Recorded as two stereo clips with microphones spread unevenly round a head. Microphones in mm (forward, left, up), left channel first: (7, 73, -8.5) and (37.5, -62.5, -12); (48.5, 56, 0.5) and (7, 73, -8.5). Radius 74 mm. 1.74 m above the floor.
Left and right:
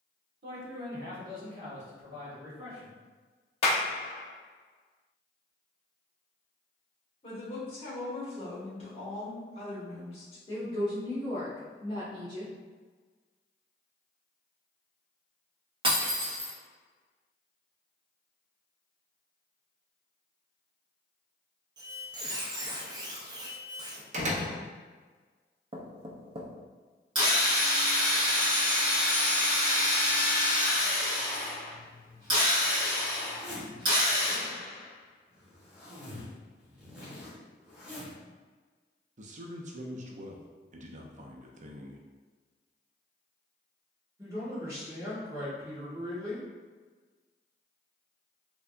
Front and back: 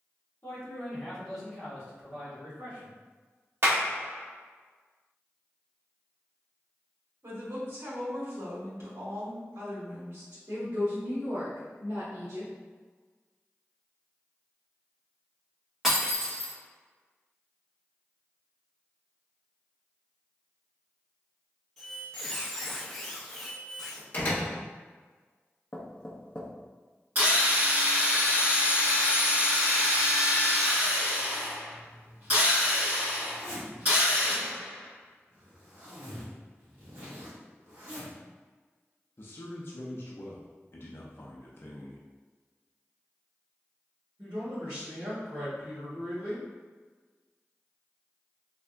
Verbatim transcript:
So I threw in half a dozen cows to provide the refreshment. But the books have overflowed into all other rooms. They would go to New York, not Egypt. The servants rummaged well and did not find a thing. "You don't understand," cried Peter hurriedly.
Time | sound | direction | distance
0.4 | a man speaking | 70° right | 1.4 m
3.6 | a clap | 135° left | 0.9 m
7.2 | a woman speaking | 150° left | 2.0 m
10.5 | a woman speaking | 165° left | 1.3 m
15.8 | breaking glass | 105° right | 1.1 m
21.8 | a squeak | 70° right | 0.7 m
24.1 | a door slam | 55° right | 0.8 m
25.7 | knocking | 50° right | 0.6 m
27.1 | a drill | 135° right | 1.8 m
33.4 | a zipper | 160° right | 1.1 m
39.2 | a man speaking | 45° right | 0.5 m
44.2 | a man speaking | 150° right | 1.6 m